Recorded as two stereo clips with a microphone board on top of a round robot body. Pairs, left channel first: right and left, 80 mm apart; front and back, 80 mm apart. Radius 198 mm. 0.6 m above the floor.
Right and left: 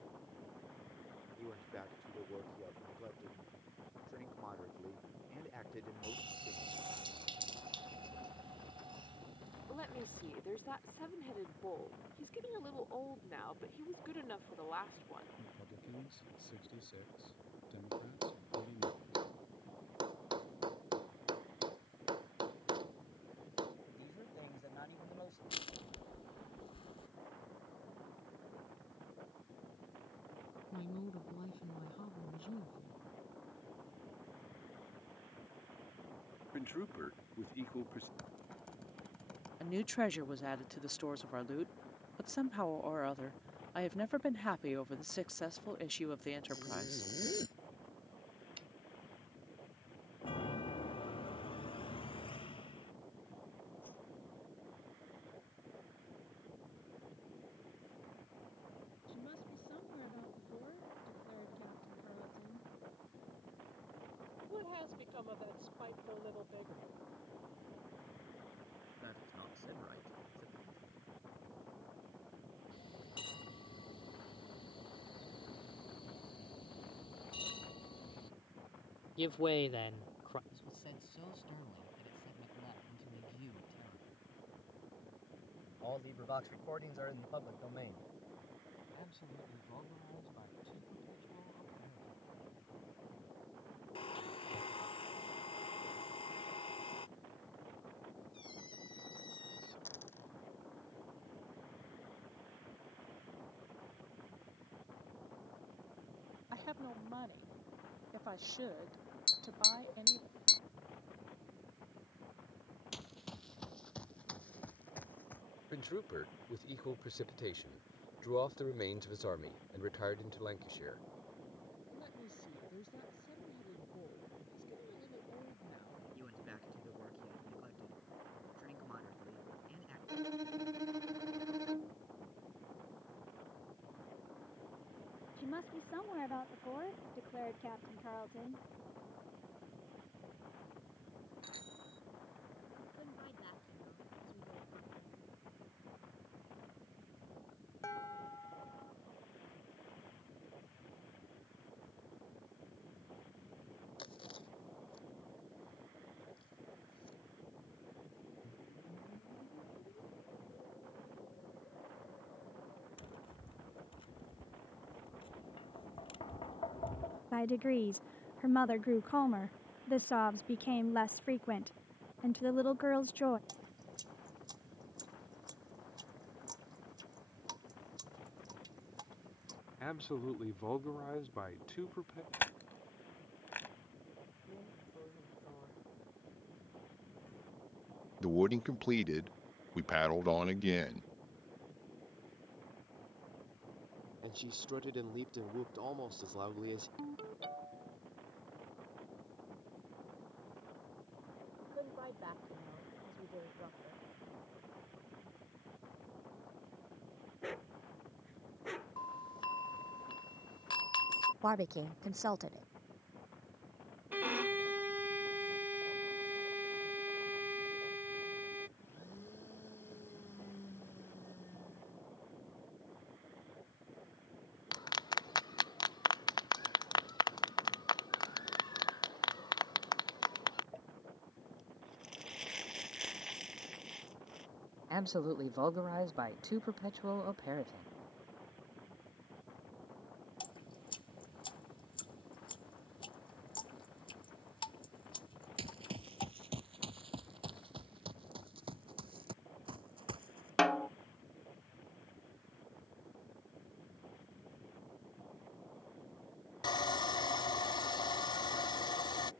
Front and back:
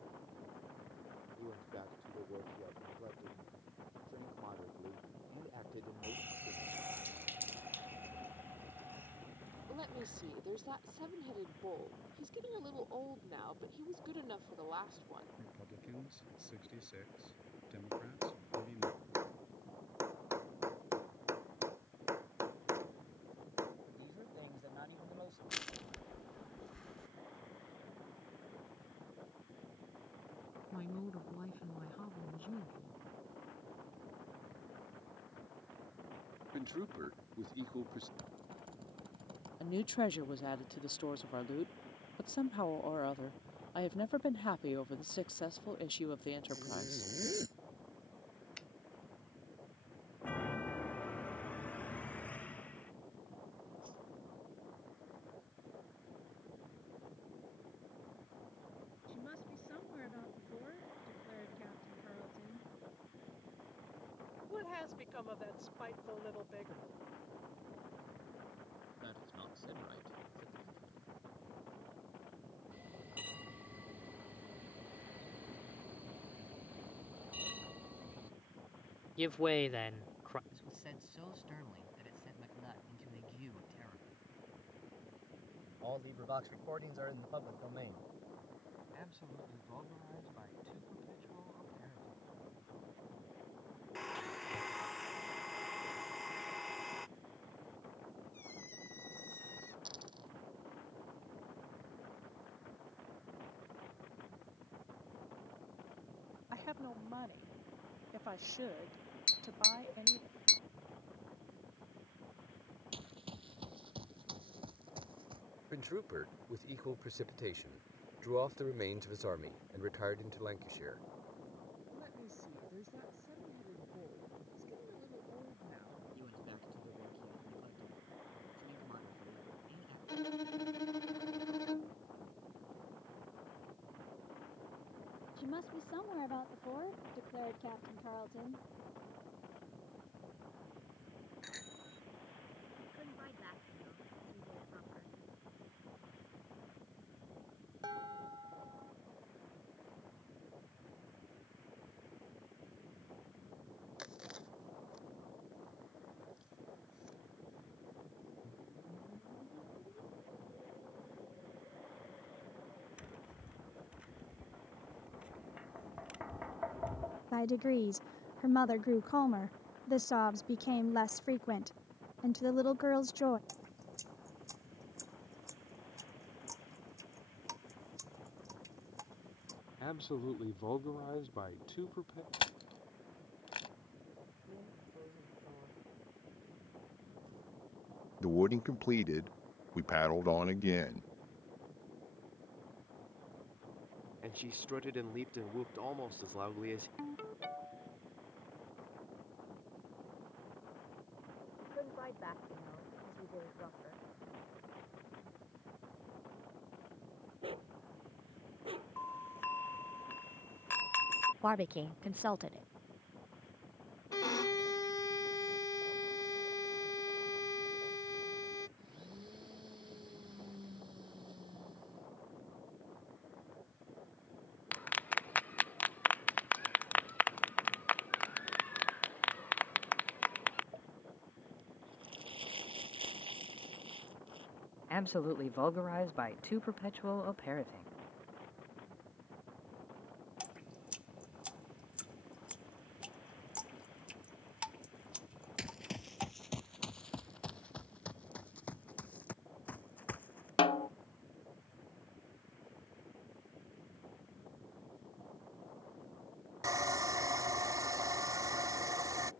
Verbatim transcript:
He went back to the workshop, sweating, sweating moderately, and acted the most optimistic. Let me see, there's that seven-headed bull. He's getting a little old now, but he was good enough for the last one. Republicans, sixty-six. Democrats, thirty-nine. These are things that not even the most... My mode of life in my hovel is uniform. And trooper with equal precision. A new treasure was added to the stores of our loot, but somehow or other, I have never been happy over the successful issue of the Enterprise. She must be somewhere about the board, declared Captain Carlton. What has become of that spiteful little beggar? That is not said right, said the Caterpillar. Give way, then, cried. This was said so sternly that it sent McNutt into a hue of terror. All LibriVox recordings are in the public domain. Absolutely vulgarized by too perpetual a paragraph. I have no money, if I should, to buy any... Trooper, with equal precipitation, drew off the remains of his army and retired into Lancashire. Let me see, there's that seven-headed bull. He's getting a little old now. He went back to the workshop, sweating, sweating moderately, and acted. She must be somewhere about the fort, declared Captain Carlton. We couldn't buy back, you know, G J Hopper. By degrees, her mother grew calmer, the sobs became less frequent, and to the little girl's joy, absolutely vulgarized by too perpetual. The closing the door. The wooding completed, we paddled on again. And she strutted and leaped and whooped almost as loudly as he. We couldn't ride back, you know, as we did at Rufford. Barbicane consulted it. Absolutely vulgarized by too perpetual a parroting.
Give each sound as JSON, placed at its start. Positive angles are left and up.
{"t": 1.4, "sound": "a man speaking", "azimuth_deg": 180}
{"t": 6.0, "sound": "a running tap", "azimuth_deg": 110}
{"t": 9.7, "sound": "a woman speaking", "azimuth_deg": -160}
{"t": 15.4, "sound": "a man speaking", "azimuth_deg": -100}
{"t": 17.9, "sound": "a thud", "azimuth_deg": 120}
{"t": 23.9, "sound": "a man speaking", "azimuth_deg": -140}
{"t": 25.5, "sound": "crushing", "azimuth_deg": -85}
{"t": 30.7, "sound": "a woman speaking", "azimuth_deg": -75}
{"t": 36.5, "sound": "a man speaking", "azimuth_deg": -150}
{"t": 38.2, "sound": "typing on a keyboard", "azimuth_deg": -170}
{"t": 39.6, "sound": "a woman speaking", "azimuth_deg": -5}
{"t": 46.5, "sound": "a zipper", "azimuth_deg": -135}
{"t": 48.6, "sound": "a finger snap", "azimuth_deg": 80}
{"t": 50.2, "sound": "a chime", "azimuth_deg": -75}
{"t": 53.8, "sound": "a whoosh", "azimuth_deg": -160}
{"t": 59.1, "sound": "a woman speaking", "azimuth_deg": -80}
{"t": 64.5, "sound": "a woman speaking", "azimuth_deg": 90}
{"t": 69.0, "sound": "a man speaking", "azimuth_deg": 145}
{"t": 72.7, "sound": "a bell", "azimuth_deg": -110}
{"t": 79.2, "sound": "a man speaking", "azimuth_deg": -80}
{"t": 80.5, "sound": "a man speaking", "azimuth_deg": -100}
{"t": 85.8, "sound": "a man speaking", "azimuth_deg": -135}
{"t": 88.9, "sound": "a man speaking", "azimuth_deg": -105}
{"t": 94.0, "sound": "a blender", "azimuth_deg": -90}
{"t": 98.3, "sound": "a squeak", "azimuth_deg": -65}
{"t": 99.8, "sound": "a dropped coin", "azimuth_deg": -155}
{"t": 106.5, "sound": "a woman speaking", "azimuth_deg": 130}
{"t": 109.3, "sound": "tapping", "azimuth_deg": -75}
{"t": 112.9, "sound": "running footsteps", "azimuth_deg": 175}
{"t": 115.7, "sound": "a man speaking", "azimuth_deg": -130}
{"t": 121.9, "sound": "a woman speaking", "azimuth_deg": -125}
{"t": 126.2, "sound": "a man speaking", "azimuth_deg": 165}
{"t": 130.1, "sound": "a violin", "azimuth_deg": 45}
{"t": 135.4, "sound": "a woman speaking", "azimuth_deg": -20}
{"t": 141.4, "sound": "a bicycle bell", "azimuth_deg": 90}
{"t": 142.8, "sound": "a woman speaking", "azimuth_deg": -110}
{"t": 147.8, "sound": "dishes clattering", "azimuth_deg": -145}
{"t": 154.0, "sound": "chewing", "azimuth_deg": -100}
{"t": 158.4, "sound": "a whoosh", "azimuth_deg": -80}
{"t": 163.0, "sound": "tapping", "azimuth_deg": -105}
{"t": 167.3, "sound": "a woman speaking", "azimuth_deg": -25}
{"t": 173.5, "sound": "dripping", "azimuth_deg": 130}
{"t": 179.8, "sound": "a man speaking", "azimuth_deg": -15}
{"t": 182.3, "sound": "crushing", "azimuth_deg": -20}
{"t": 184.5, "sound": "a drawer", "azimuth_deg": -160}
{"t": 188.2, "sound": "a man speaking", "azimuth_deg": 5}
{"t": 194.2, "sound": "a man speaking", "azimuth_deg": 110}
{"t": 197.0, "sound": "a ringtone", "azimuth_deg": 110}
{"t": 201.6, "sound": "a woman speaking", "azimuth_deg": 60}
{"t": 207.4, "sound": "a dog barking", "azimuth_deg": 180}
{"t": 209.0, "sound": "a doorbell", "azimuth_deg": -65}
{"t": 211.4, "sound": "a woman speaking", "azimuth_deg": 115}
{"t": 214.1, "sound": "a violin", "azimuth_deg": 30}
{"t": 218.8, "sound": "a blender", "azimuth_deg": -155}
{"t": 224.7, "sound": "a clap", "azimuth_deg": -70}
{"t": 230.7, "sound": "crumpling", "azimuth_deg": 175}
{"t": 234.9, "sound": "a man speaking", "azimuth_deg": 65}
{"t": 240.4, "sound": "dripping", "azimuth_deg": -105}
{"t": 245.6, "sound": "running footsteps", "azimuth_deg": 100}
{"t": 250.6, "sound": "a snare drum", "azimuth_deg": -5}
{"t": 256.6, "sound": "sawing", "azimuth_deg": -125}